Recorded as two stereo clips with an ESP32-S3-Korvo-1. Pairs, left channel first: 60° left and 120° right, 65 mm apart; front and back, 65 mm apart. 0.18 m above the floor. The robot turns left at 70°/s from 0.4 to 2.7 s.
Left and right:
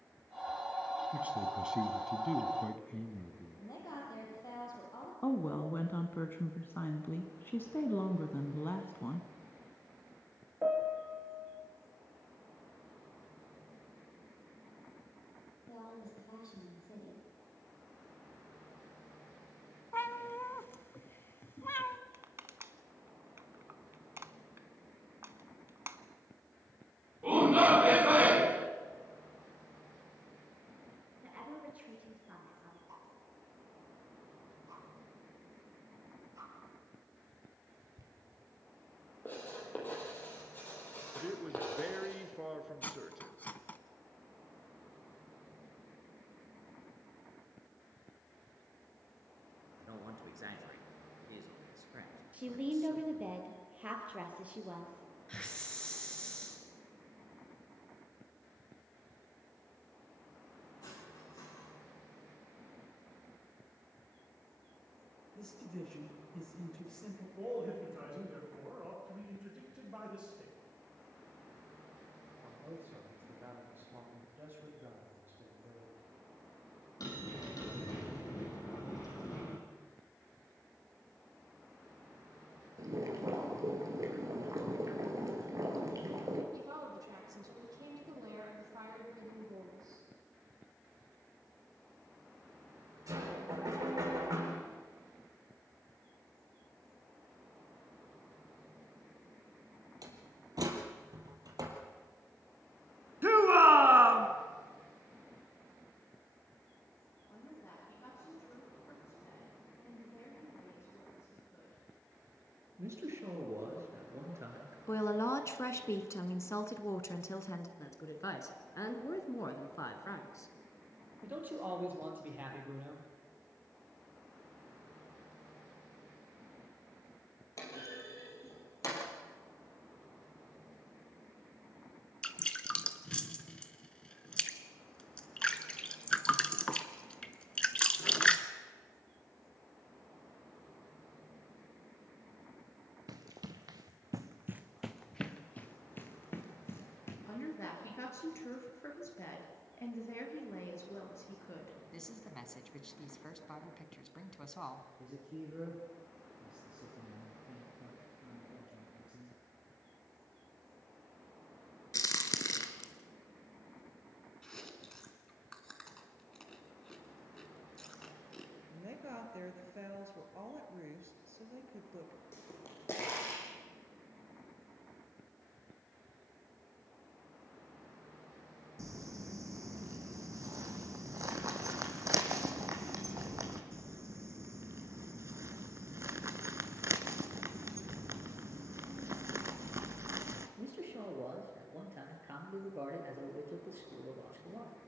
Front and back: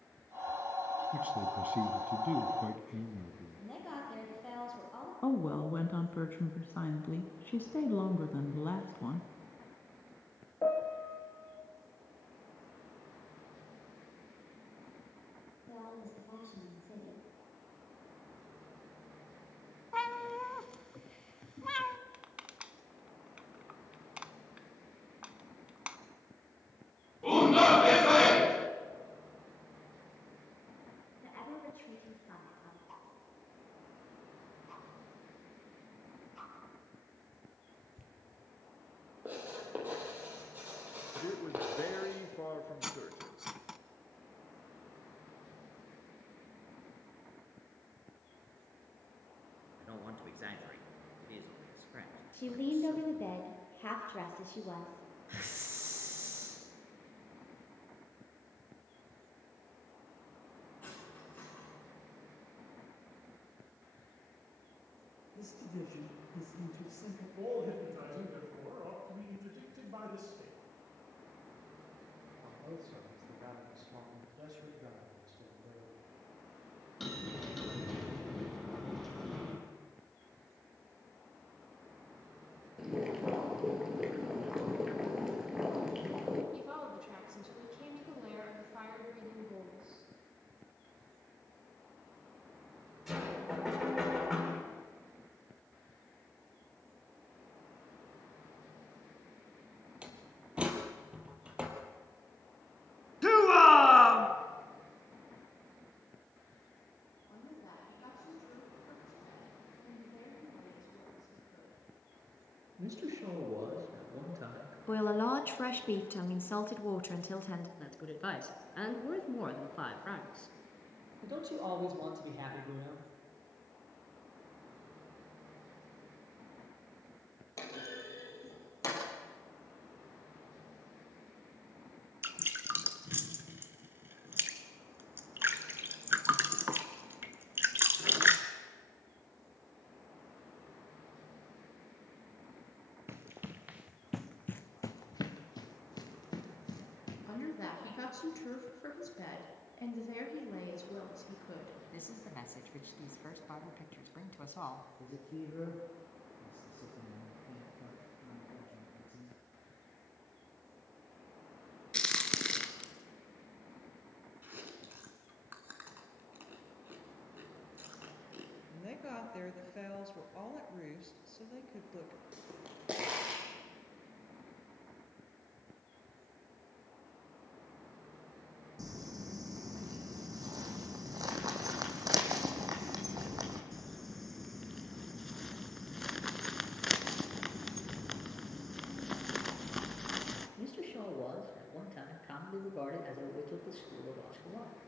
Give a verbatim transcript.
which they proceeded to do quite amiably. "Oh, well," went on Bertram resignedly, "she stayed longer than the last one." It was very far from certain. I don't want to exaggerate. It is only a scratch. She leaned over the bed, half dressed as she was. This division is into simple. All hypnotizing, therefore, ought to be interdicted by the state. On both sides, the battle was fought with desperate violence and brevity. He followed the tracks until he came to the lair of the fire-breathing bulls. Mister Shaw was, at one time... Boil a large fresh beef tongue in salted water until tender. That's good advice, and worth more than five francs. But don't you always want to be happy, Bruno? Under that, he got some turf for his bed, and there he lay as well as he could. This is the message which these first barber pictures bring to us all. "Is it fever?" asked the sick man in a faint but unfaltering accent. When they got there, the fowls were all at roost, so they could look... Mister Shaw was, at one time, commonly regarded as a wit of the school of Oscar Wilde.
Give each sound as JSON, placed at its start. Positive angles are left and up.
{"t": 1.1, "sound": "a man speaking", "azimuth_deg": -140, "distance_m": 1.1}
{"t": 3.6, "sound": "a woman speaking", "azimuth_deg": 80, "distance_m": 5.5}
{"t": 5.2, "sound": "a woman speaking", "azimuth_deg": 35, "distance_m": 1.2}
{"t": 10.6, "sound": "a piano", "azimuth_deg": -50, "distance_m": 3.0}
{"t": 15.7, "sound": "a woman speaking", "azimuth_deg": 45, "distance_m": 7.0}
{"t": 19.9, "sound": "a cat meowing", "azimuth_deg": 70, "distance_m": 0.7}
{"t": 22.1, "sound": "crushing", "azimuth_deg": -115, "distance_m": 0.8}
{"t": 27.2, "sound": "a shout", "azimuth_deg": -75, "distance_m": 1.2}
{"t": 31.2, "sound": "a woman speaking", "azimuth_deg": -55, "distance_m": 3.5}
{"t": 32.9, "sound": "a whoosh", "azimuth_deg": -95, "distance_m": 3.5}
{"t": 39.2, "sound": "writing", "azimuth_deg": 120, "distance_m": 6.0}
{"t": 41.1, "sound": "a man speaking", "azimuth_deg": -40, "distance_m": 2.0}
{"t": 42.8, "sound": "cutlery clinking", "azimuth_deg": 100, "distance_m": 0.8}
{"t": 49.8, "sound": "a man speaking", "azimuth_deg": -130, "distance_m": 2.5}
{"t": 52.3, "sound": "a woman speaking", "azimuth_deg": -55, "distance_m": 3.5}
{"t": 55.3, "sound": "a hiss", "azimuth_deg": 135, "distance_m": 3.5}
{"t": 60.8, "sound": "cutlery clinking", "azimuth_deg": 60, "distance_m": 9.5}
{"t": 65.3, "sound": "a man speaking", "azimuth_deg": -20, "distance_m": 8.0}
{"t": 67.4, "sound": "a man speaking", "azimuth_deg": 165, "distance_m": 9.0}
{"t": 72.4, "sound": "a man speaking", "azimuth_deg": -175, "distance_m": 7.0}
{"t": 77.0, "sound": "a bell", "azimuth_deg": 90, "distance_m": 5.0}
{"t": 82.8, "sound": "boiling", "azimuth_deg": -100, "distance_m": 3.5}
{"t": 86.5, "sound": "a woman speaking", "azimuth_deg": -105, "distance_m": 8.0}
{"t": 93.1, "sound": "knocking", "azimuth_deg": -95, "distance_m": 8.0}
{"t": 100.0, "sound": "a door slam", "azimuth_deg": -105, "distance_m": 3.0}
{"t": 103.2, "sound": "a shout", "azimuth_deg": -80, "distance_m": 1.9}
{"t": 107.3, "sound": "a woman speaking", "azimuth_deg": 15, "distance_m": 9.0}
{"t": 112.8, "sound": "a man speaking", "azimuth_deg": -155, "distance_m": 3.5}
{"t": 114.9, "sound": "a woman speaking", "azimuth_deg": 45, "distance_m": 1.6}
{"t": 117.8, "sound": "a woman speaking", "azimuth_deg": 70, "distance_m": 2.0}
{"t": 121.2, "sound": "a man speaking", "azimuth_deg": 180, "distance_m": 4.5}
{"t": 127.6, "sound": "a clunk", "azimuth_deg": 30, "distance_m": 4.5}
{"t": 132.2, "sound": "dripping", "azimuth_deg": 130, "distance_m": 1.0}
{"t": 143.1, "sound": "running footsteps", "azimuth_deg": -130, "distance_m": 2.0}
{"t": 147.3, "sound": "a woman speaking", "azimuth_deg": 20, "distance_m": 4.0}
{"t": 151.9, "sound": "a man speaking", "azimuth_deg": -15, "distance_m": 1.7}
{"t": 155.0, "sound": "a man speaking", "azimuth_deg": -50, "distance_m": 2.5}
{"t": 161.9, "sound": "a crack", "azimuth_deg": 75, "distance_m": 1.5}
{"t": 164.4, "sound": "chewing", "azimuth_deg": 135, "distance_m": 2.0}
{"t": 168.7, "sound": "a woman speaking", "azimuth_deg": -80, "distance_m": 2.5}
{"t": 172.3, "sound": "a pop", "azimuth_deg": 110, "distance_m": 5.0}
{"t": 178.8, "sound": "crumpling", "azimuth_deg": -155, "distance_m": 2.0}
{"t": 183.7, "sound": "crumpling", "azimuth_deg": -85, "distance_m": 1.0}
{"t": 190.6, "sound": "a man speaking", "azimuth_deg": -75, "distance_m": 3.5}